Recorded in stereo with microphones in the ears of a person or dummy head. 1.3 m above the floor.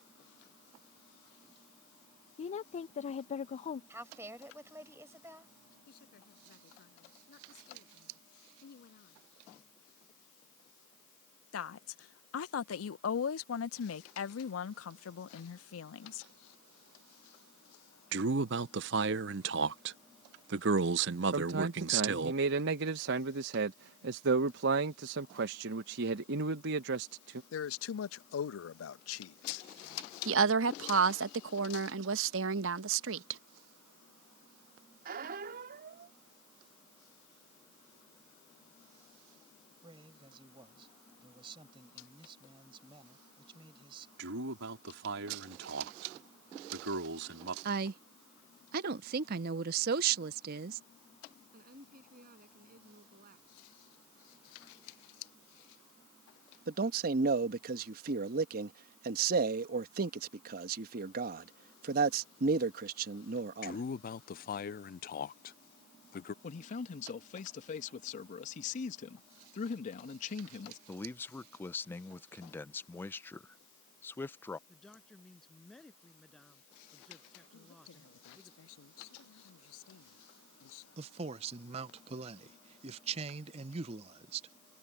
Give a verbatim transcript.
Do you not think that I had better go home? How fared it with Lady Isabel? He shook her head rather drily, not discouragingly. Then he went on. That, I thought that you always wanted to make everyone comfortable in her feelings. Drew about the fire and talked, the girls and mother From time working to time, still. He made a negative sign with his head, as though replying to some question which he had inwardly addressed to. There is too much odor about cheese. The other had paused at the corner and was staring down the street. Brave as he was, there was something in this man's manner which made his... Drew about the fire and talked, the girls and mother... I... I don't think I know what a socialist is. An unpatriotic and ignoble act. But don't say no because you fear a licking, and say or think it's because you fear God, for that's neither Christian nor honor. Drew about the fire and talked. The gr- when he found himself face to face with Cerberus, he seized him, threw him down, and chained him with... The leaves were glistening with condensed moisture. Swift drop. The doctor means medically, madame, observed Captain Lawson. The force in Mount Pelée, if chained and utilized,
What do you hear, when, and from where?
2.4 s a woman speaking: 35° left (ahead or behind)
3.9 s a woman speaking: 15° right (ahead or behind)
5.9 s a woman speaking: 50° left (ahead or behind)
11.5 s a woman speaking: 80° left
18.1 s a man speaking: 60° right (ahead or behind)
21.3 s a man speaking: 65° right (ahead or behind)
27.5 s a man speaking: 85° left
30.2 s a woman speaking: 75° right (ahead or behind)
35.0 s a squeak: 50° right (ahead or behind)
39.8 s a man speaking: 25° right (ahead or behind)
44.2 s a man speaking: 75° right (ahead or behind)
47.6 s a woman speaking: 55° right (ahead or behind)
51.5 s a woman speaking: 55° right (ahead or behind)
56.7 s a man speaking: 50° right (ahead or behind)
63.6 s a man speaking: 45° left (ahead or behind)
66.4 s a man speaking: 50° left (ahead or behind)
70.9 s a man speaking: 5° left (ahead or behind)
74.7 s a woman speaking: 5° left (ahead or behind)
77.5 s a woman speaking: 80° left
81.0 s a man speaking: 35° right (ahead or behind)